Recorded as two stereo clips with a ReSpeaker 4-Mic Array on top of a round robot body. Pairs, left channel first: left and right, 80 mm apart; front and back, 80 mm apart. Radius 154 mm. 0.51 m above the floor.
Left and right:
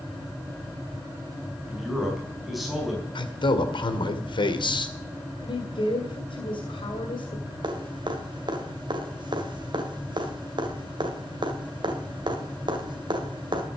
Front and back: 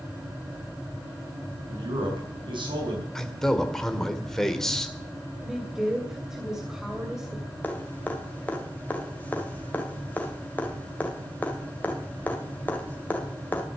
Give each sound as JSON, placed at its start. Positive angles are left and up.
{"t": 1.7, "sound": "a man speaking", "azimuth_deg": 180, "distance_m": 5.0}
{"t": 3.1, "sound": "a man speaking", "azimuth_deg": 85, "distance_m": 2.5}
{"t": 5.4, "sound": "a woman speaking", "azimuth_deg": 95, "distance_m": 2.5}
{"t": 7.6, "sound": "dripping", "azimuth_deg": -70, "distance_m": 2.5}